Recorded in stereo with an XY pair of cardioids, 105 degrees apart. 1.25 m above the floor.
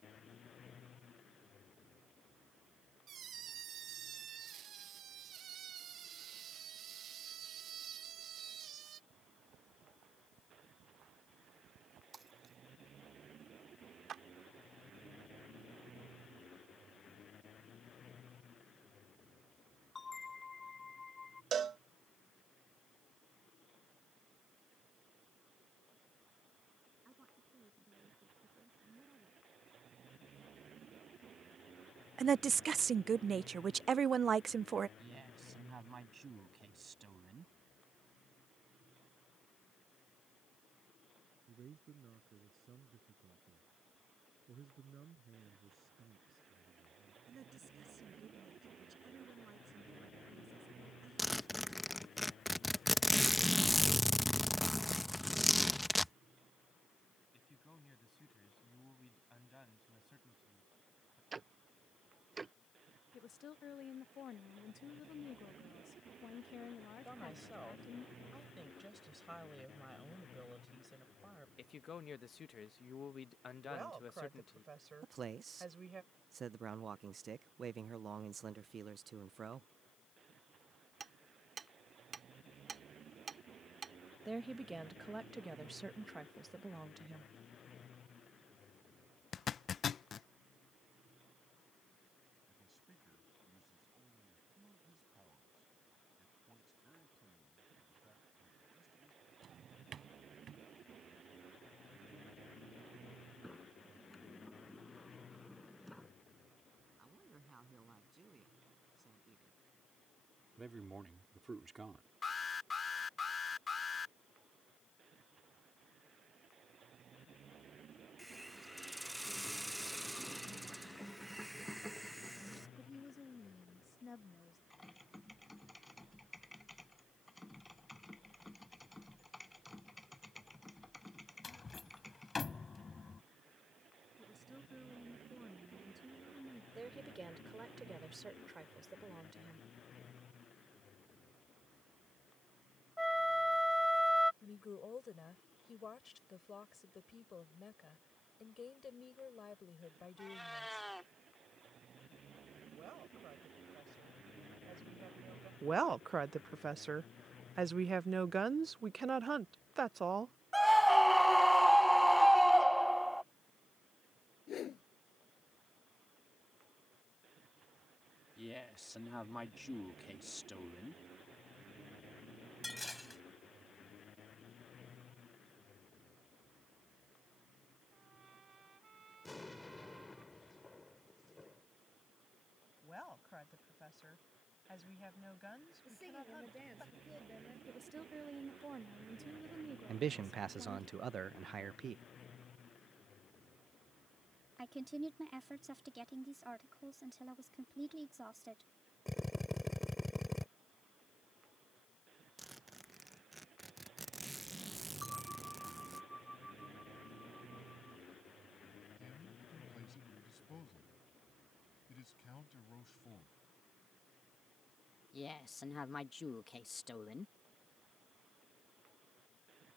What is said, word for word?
And that disgusting good nature which everyone likes him for. Yes, and have my jewel case stolen. He raised the knocker with some difficulty, for his benumbed hands were stamped. And that disgusting good nature which everyone likes him for. If you go near the suitors, you will be undone to a certainty. It was still early in the forenoon when two little Negro girls, one carrying a large by myself, I think just as highly of my own abilities in a choir. If you go near the suitors, you will be undone well, to a certainty. The professor, a place, as we have said the brown walking stick, waving her long and slender feelers to and fro. There he began to collect together certain trifles that belonged to him. Every morning, the fruit was gone. But he was a lean, snub-nosed. It was still early in the forenoon when two little Negro. There he began to collect together certain trifles that belonged to him. When he grew old enough, he watched the flocks of the people of Mecca and gained a meager livelihood by doing this. Well, cried the professor, as we have no guns. Well, cried the professor, as we have no guns, we cannot hunt, that's all. Yes, and have my jewel case stolen. Well, cried the professor, as we have no guns, we cannot hunt. It was still early in the forenoon when two little Negroes. Ambition passes on to other and higher peak. I continued my efforts after getting these articles until I was completely exhausted. Count de Rochefort. Yes, and have my jewel case stolen.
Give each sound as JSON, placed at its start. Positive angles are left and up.
{"t": 3.1, "sound": "a squeak", "azimuth_deg": -65}
{"t": 9.1, "sound": "footsteps", "azimuth_deg": -70}
{"t": 12.1, "sound": "breaking glass", "azimuth_deg": -35}
{"t": 14.1, "sound": "a clap", "azimuth_deg": -55}
{"t": 19.9, "sound": "a bell", "azimuth_deg": 30}
{"t": 21.5, "sound": "a cowbell", "azimuth_deg": -50}
{"t": 27.1, "sound": "a woman speaking", "azimuth_deg": -25}
{"t": 32.2, "sound": "a woman speaking", "azimuth_deg": -45}
{"t": 35.0, "sound": "a woman speaking", "azimuth_deg": -40}
{"t": 41.5, "sound": "a man speaking", "azimuth_deg": -50}
{"t": 47.2, "sound": "a woman speaking", "azimuth_deg": -50}
{"t": 51.2, "sound": "a zipper", "azimuth_deg": 10}
{"t": 57.3, "sound": "a man speaking", "azimuth_deg": 15}
{"t": 61.3, "sound": "ticking", "azimuth_deg": -30}
{"t": 63.1, "sound": "a woman speaking", "azimuth_deg": 60}
{"t": 67.0, "sound": "a woman speaking", "azimuth_deg": -5}
{"t": 71.6, "sound": "a man speaking", "azimuth_deg": 45}
{"t": 73.6, "sound": "a woman speaking", "azimuth_deg": -35}
{"t": 75.0, "sound": "a man speaking", "azimuth_deg": -45}
{"t": 81.0, "sound": "hammering", "azimuth_deg": -35}
{"t": 84.2, "sound": "a woman speaking", "azimuth_deg": -20}
{"t": 89.3, "sound": "a zipper", "azimuth_deg": 50}
{"t": 92.5, "sound": "a man speaking", "azimuth_deg": -15}
{"t": 99.4, "sound": "a drawer", "azimuth_deg": -55}
{"t": 103.4, "sound": "a sliding door", "azimuth_deg": 10}
{"t": 107.0, "sound": "a woman speaking", "azimuth_deg": -25}
{"t": 110.6, "sound": "a man speaking", "azimuth_deg": -25}
{"t": 112.2, "sound": "an alarm", "azimuth_deg": 35}
{"t": 118.2, "sound": "a hiss", "azimuth_deg": -5}
{"t": 122.8, "sound": "a woman speaking", "azimuth_deg": 35}
{"t": 124.7, "sound": "typing on a keyboard", "azimuth_deg": 10}
{"t": 131.4, "sound": "a door slam", "azimuth_deg": 30}
{"t": 134.2, "sound": "a woman speaking", "azimuth_deg": -5}
{"t": 136.8, "sound": "a woman speaking", "azimuth_deg": -25}
{"t": 143.0, "sound": "a flute", "azimuth_deg": 0}
{"t": 144.4, "sound": "a woman speaking", "azimuth_deg": 40}
{"t": 150.2, "sound": "a cat meowing", "azimuth_deg": 0}
{"t": 152.7, "sound": "a woman speaking", "azimuth_deg": -65}
{"t": 155.6, "sound": "a woman speaking", "azimuth_deg": -35}
{"t": 160.5, "sound": "a scream", "azimuth_deg": 0}
{"t": 164.5, "sound": "a whoosh", "azimuth_deg": 60}
{"t": 168.4, "sound": "a woman speaking", "azimuth_deg": 10}
{"t": 172.6, "sound": "dishes clattering", "azimuth_deg": 10}
{"t": 177.9, "sound": "a trumpet", "azimuth_deg": -35}
{"t": 179.2, "sound": "an explosion", "azimuth_deg": 20}
{"t": 182.8, "sound": "a woman speaking", "azimuth_deg": 10}
{"t": 185.8, "sound": "a woman speaking", "azimuth_deg": -5}
{"t": 187.7, "sound": "a woman speaking", "azimuth_deg": -35}
{"t": 189.9, "sound": "a man speaking", "azimuth_deg": -50}
{"t": 194.6, "sound": "a woman speaking", "azimuth_deg": -10}
{"t": 199.1, "sound": "a drill", "azimuth_deg": 10}
{"t": 202.4, "sound": "a zipper", "azimuth_deg": -10}
{"t": 205.0, "sound": "a bell", "azimuth_deg": -5}
{"t": 209.0, "sound": "a man speaking", "azimuth_deg": 45}
{"t": 215.1, "sound": "a woman speaking", "azimuth_deg": 30}